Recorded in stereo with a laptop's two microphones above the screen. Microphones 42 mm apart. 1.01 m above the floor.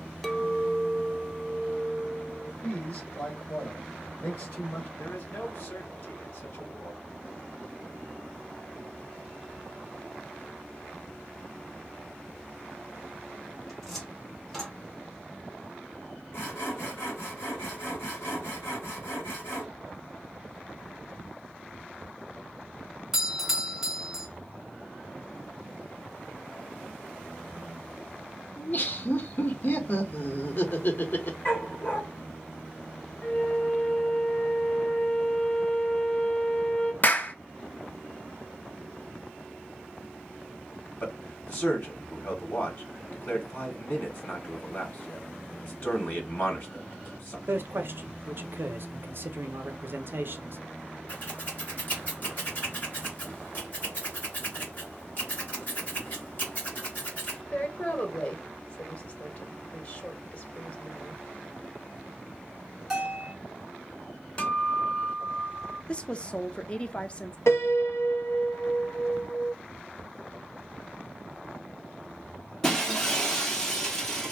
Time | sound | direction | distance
0.2 | a clink | centre (ahead or behind) | 0.5 m
2.6 | a man speaking | 50° left (ahead or behind) | 1.1 m
5.0 | a man speaking | 55° left (ahead or behind) | 1.3 m
13.7 | a cupboard door | 10° left (ahead or behind) | 0.9 m
16.3 | sawing | 65° left (ahead or behind) | 1.5 m
23.1 | a doorbell | 10° right (ahead or behind) | 0.8 m
28.6 | laughter | 45° left (ahead or behind) | 0.9 m
31.4 | a dog barking | 55° left (ahead or behind) | 1.4 m
33.2 | a flute | 40° left (ahead or behind) | 0.7 m
37.0 | a clap | 40° left (ahead or behind) | 0.6 m
41.0 | a man speaking | 50° left (ahead or behind) | 1.3 m
47.5 | a man speaking | 60° right (ahead or behind) | 0.6 m
51.1 | scissors | 40° left (ahead or behind) | 1.5 m
57.5 | a woman speaking | 35° left (ahead or behind) | 1.0 m
62.9 | a bell | 5° right (ahead or behind) | 1.2 m
64.4 | a guitar | 25° left (ahead or behind) | 1.2 m
65.9 | a woman speaking | 25° left (ahead or behind) | 0.6 m
67.5 | a piano | 85° left | 0.7 m
72.6 | breaking glass | 15° left (ahead or behind) | 1.0 m